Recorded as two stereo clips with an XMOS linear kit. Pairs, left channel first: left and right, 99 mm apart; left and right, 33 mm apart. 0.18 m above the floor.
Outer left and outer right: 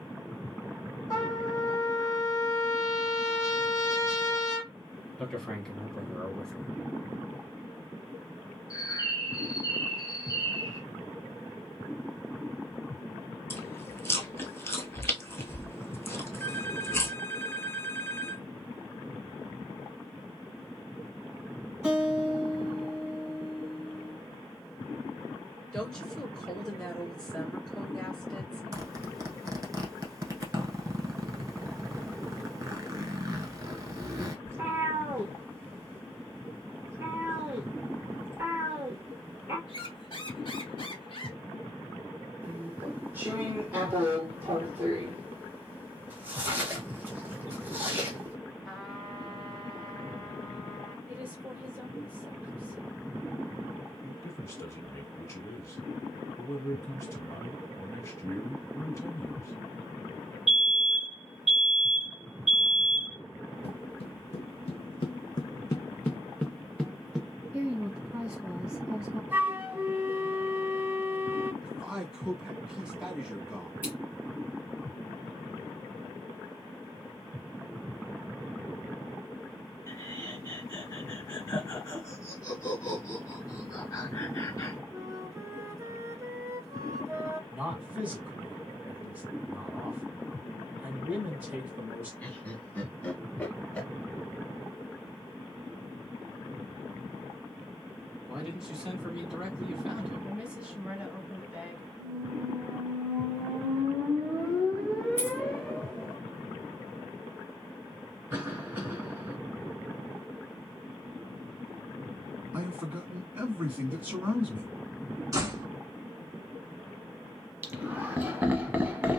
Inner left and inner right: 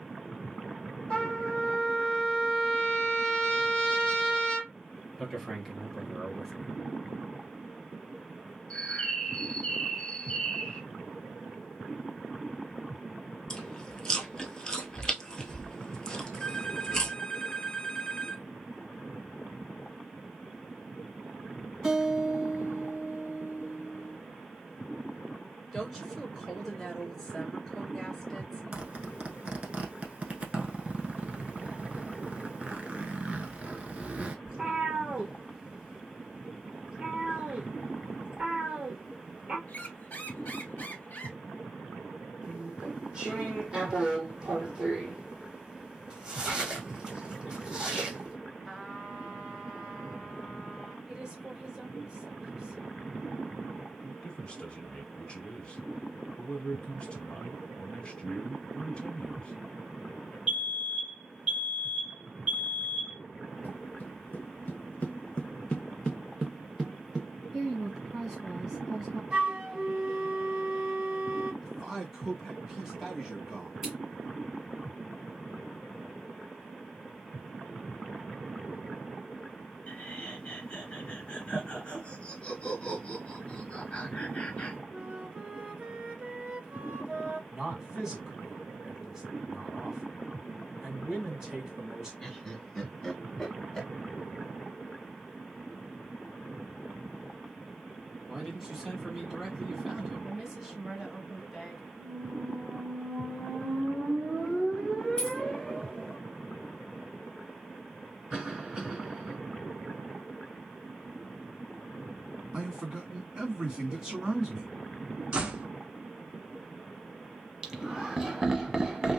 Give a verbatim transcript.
Doctor Frank and her brother are with him. Don't you feel cold in that old summer coat, Aspens? Chewing Apple Part three. It is for his own selves. What difference does it make which it is? Or whether it comes tonight, or next year, or in ten years? Hearing what the price was, I was not... Five kopeck piece, that is your goal. Not physically, at least not often. And women take the most... Why didn't you send for me directly? You found him. Well, Missus Shimurda opened the bag. I have forgotten everything that surrounds me.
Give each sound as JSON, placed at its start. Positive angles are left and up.
{"t": 1.1, "sound": "a trumpet", "side_deg": 35, "distance_m": 1.8}
{"t": 5.2, "sound": "a man speaking", "side_deg": 5, "distance_m": 1.4}
{"t": 8.7, "sound": "a bird", "side_deg": 35, "distance_m": 1.6}
{"t": 13.5, "sound": "chewing", "side_deg": 25, "distance_m": 0.8}
{"t": 16.4, "sound": "a phone ringing", "side_deg": 25, "distance_m": 0.9}
{"t": 21.8, "sound": "a guitar", "side_deg": -10, "distance_m": 1.3}
{"t": 25.7, "sound": "a woman speaking", "side_deg": 5, "distance_m": 2.0}
{"t": 28.7, "sound": "a zipper", "side_deg": -35, "distance_m": 0.8}
{"t": 34.5, "sound": "a cat meowing", "side_deg": -25, "distance_m": 1.9}
{"t": 39.7, "sound": "a squeak", "side_deg": 55, "distance_m": 0.9}
{"t": 42.4, "sound": "chewing", "side_deg": -20, "distance_m": 1.8}
{"t": 48.6, "sound": "a trumpet", "side_deg": 5, "distance_m": 1.6}
{"t": 51.1, "sound": "a woman speaking", "side_deg": -20, "distance_m": 2.0}
{"t": 54.0, "sound": "a man speaking", "side_deg": 30, "distance_m": 1.4}
{"t": 60.5, "sound": "a fire alarm", "side_deg": -5, "distance_m": 2.5}
{"t": 63.6, "sound": "footsteps", "side_deg": 70, "distance_m": 1.0}
{"t": 67.5, "sound": "a woman speaking", "side_deg": -10, "distance_m": 1.2}
{"t": 69.3, "sound": "a flute", "side_deg": -20, "distance_m": 1.0}
{"t": 71.6, "sound": "a man speaking", "side_deg": -10, "distance_m": 1.4}
{"t": 73.8, "sound": "scissors", "side_deg": -15, "distance_m": 1.8}
{"t": 79.9, "sound": "laughter", "side_deg": 35, "distance_m": 1.6}
{"t": 84.9, "sound": "a flute", "side_deg": -35, "distance_m": 0.9}
{"t": 87.5, "sound": "a man speaking", "side_deg": -15, "distance_m": 1.7}
{"t": 92.2, "sound": "laughter", "side_deg": 15, "distance_m": 1.4}
{"t": 98.3, "sound": "a man speaking", "side_deg": -10, "distance_m": 1.7}
{"t": 100.2, "sound": "a woman speaking", "side_deg": -15, "distance_m": 1.3}
{"t": 102.0, "sound": "a squeak", "side_deg": 10, "distance_m": 2.0}
{"t": 105.2, "sound": "keys jangling", "side_deg": 25, "distance_m": 0.9}
{"t": 108.3, "sound": "a cough", "side_deg": -20, "distance_m": 3.0}
{"t": 112.5, "sound": "a man speaking", "side_deg": -20, "distance_m": 1.8}
{"t": 115.3, "sound": "a door slam", "side_deg": -35, "distance_m": 1.1}
{"t": 117.6, "sound": "laughter", "side_deg": -20, "distance_m": 1.0}